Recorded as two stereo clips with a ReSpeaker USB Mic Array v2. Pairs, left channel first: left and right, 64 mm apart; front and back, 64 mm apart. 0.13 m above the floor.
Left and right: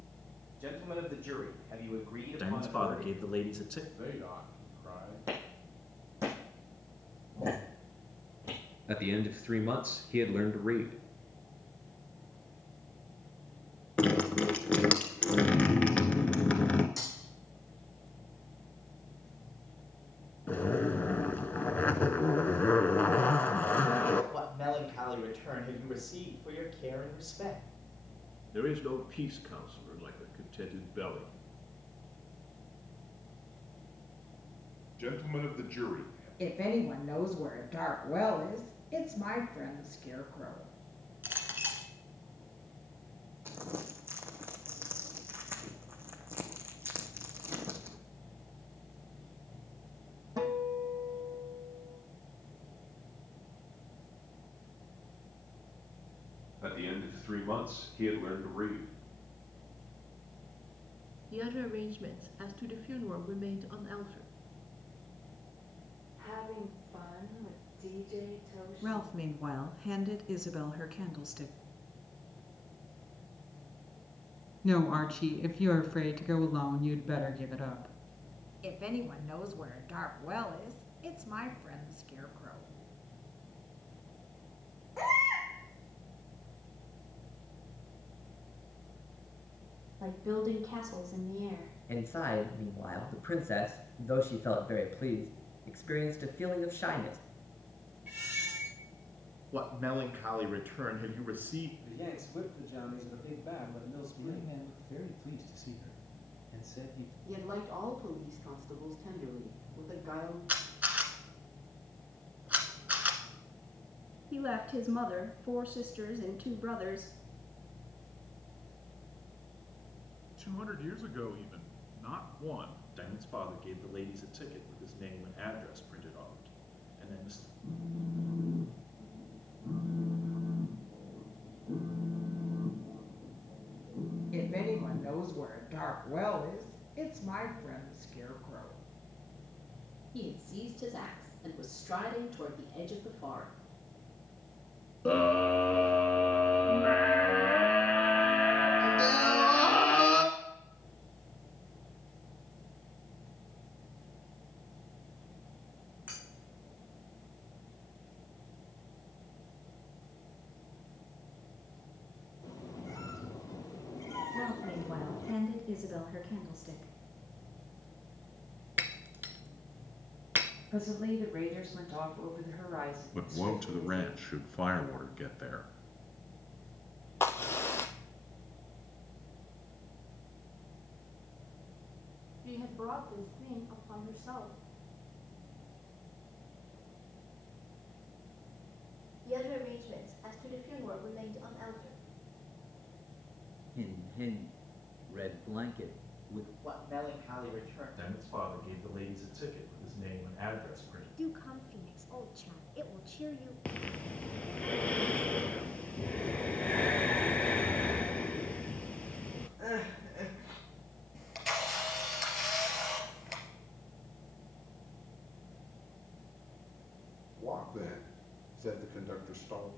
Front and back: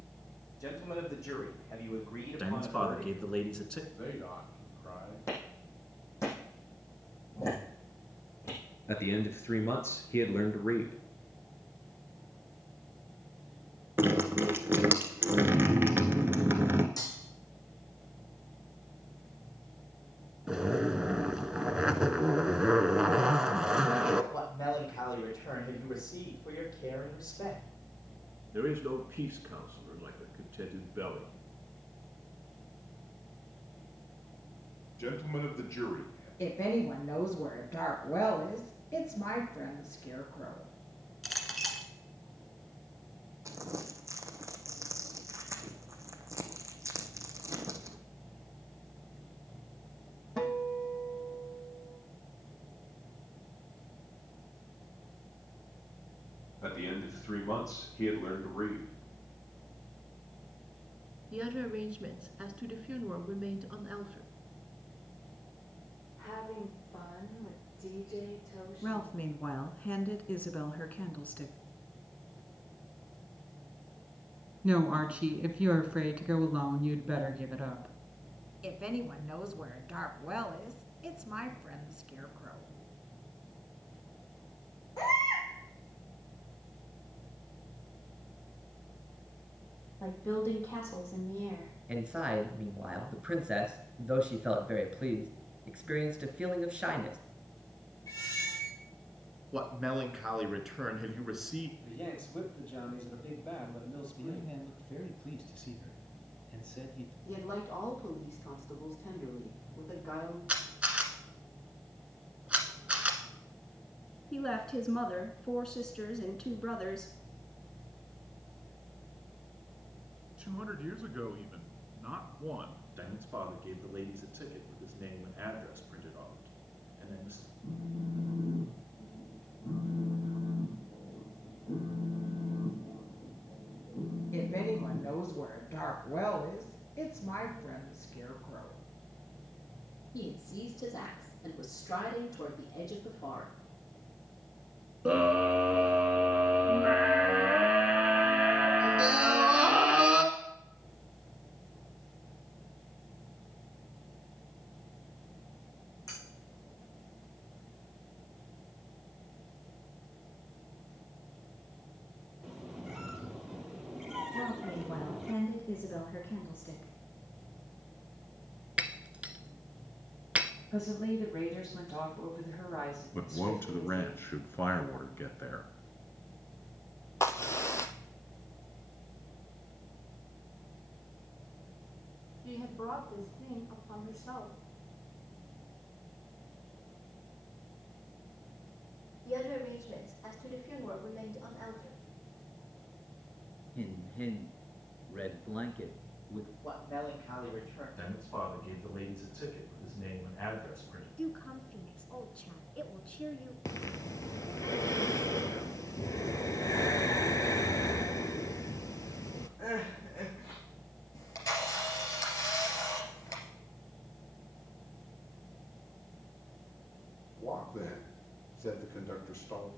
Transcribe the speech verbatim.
Gentlemen of the jury, have you agreed upon Damon's father gave the ladies a tip. They ought to cry. At the end of three months, he had learned to read. What melancholy return have you received for your care and respect? There is no peace counselor like a contented belly. Gentlemen of the jury. If anyone knows where a dark well is, it's my friend the Scarecrow. At the end of three months, he had learned to read. The other arrangements as to the funeral remained unaltered. Having fun with D J Toshi. Ralph, meanwhile, handed Isabel her candlestick. No, Archie, if you're afraid to go alone, you'd better give it up. If anyone knows where a dark well is, it's my friend the Scarecrow. Like building castles in the air. Inside, meanwhile, the princess, though she felt very pleased, experienced a feeling of shyness. What melancholy return have you received? The Yanks whipped the Johnnies in a big battle at Mill Spring. The young man looked very pleased to see her, and said he... He had liked all police constables tenderly, with a guile... He left his mother, four sisters, and two brothers. Two hundred years ago, even. Not one. Damon's father gave the ladies a ticket with his name and address printed on it. And then Missus If anyone knows where a dark well is, it's my friend the Scarecrow. He had seized his axe and was striding toward the edge of the farm. Meanwhile, handed Isabel her candlestick. Presently, the raiders went off over the horizon. But woe to the ranch should firewater get there. She had brought this thing upon herself. The other arrangements as to the funeral remained unaltered. Hin, hin, red blanket with... What melancholy return? Damon's father gave the ladies a ticket with his name and address printed. Do come, Phoenix, old chap. It will cheer you. Walk then, said the conductor stoutly.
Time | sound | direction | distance
0.6 | a man speaking | 25° right | 5 m
2.4 | a man speaking | 50° left | 1.8 m
3.9 | a man speaking | 65° right | 5.5 m
5.3 | a clap | 40° right | 5.5 m
8.9 | a man speaking | 35° right | 1.8 m
14.0 | dripping | 150° left | 0.9 m
17.0 | breaking glass | straight ahead | 3 m
20.5 | a zipper | 110° left | 0.7 m
24.3 | a man speaking | 5° right | 4.5 m
28.5 | a man speaking | 175° right | 1.6 m
35.0 | a man speaking | 30° left | 2.5 m
36.4 | a woman speaking | 20° left | 2.5 m
41.2 | a clink | 85° right | 1.2 m
43.5 | crumpling | 140° right | 1.1 m
50.4 | a guitar | 80° right | 2 m
56.6 | a man speaking | 25° right | 5.5 m
61.3 | a woman speaking | 125° right | 1.2 m
66.2 | a woman speaking | 35° right | 6 m
68.8 | a woman speaking | 15° right | 1.2 m
74.6 | a woman speaking | 155° left | 1.1 m
78.6 | a woman speaking | 125° right | 1.1 m
85.0 | a baby crying | 5° right | 4.5 m
90.0 | a woman speaking | 55° right | 4.5 m
91.9 | a man speaking | 115° left | 2.0 m
98.1 | a squeak | 25° right | 2 m
99.5 | a man speaking | 100° right | 1.7 m
101.8 | a man speaking | 60° left | 3.5 m
104.2 | a man speaking | 75° left | 3 m
107.2 | a man speaking | 55° right | 4.5 m
110.5 | a camera shutter | 130° right | 1.2 m
114.3 | a woman speaking | 70° right | 1.1 m
120.4 | a man speaking | 155° right | 1.1 m
123.0 | a man speaking | 170° left | 2.0 m
127.6 | a phone buzzing | 20° right | 5.5 m
134.3 | a woman speaking | 20° left | 1.8 m
140.1 | a woman speaking | 10° left | 3.5 m
145.1 | a scream | 135° left | 1.7 m
156.1 | cutlery clinking | 20° right | 5 m
162.4 | a squeak | 95° left | 1.4 m
164.3 | a woman speaking | 20° right | 1.8 m
168.8 | breaking glass | 120° right | 0.6 m
170.7 | a woman speaking | 35° right | 7 m
173.2 | a man speaking | 15° left | 1.3 m
177.2 | a crack | 40° left | 0.7 m
182.4 | a woman speaking | 25° right | 8 m
189.2 | a woman speaking | 40° right | 6 m
193.8 | a man speaking | 55° right | 1.6 m
196.6 | a man speaking | 20° right | 5.5 m
198.0 | a man speaking | 65° right | 6 m
201.2 | a woman speaking | 25° left | 1.5 m
203.7 | breathing | 25° left | 0.6 m
209.6 | crying | 50° right | 7 m
211.2 | a camera shutter | straight ahead | 3 m
217.4 | a man speaking | 45° right | 4 m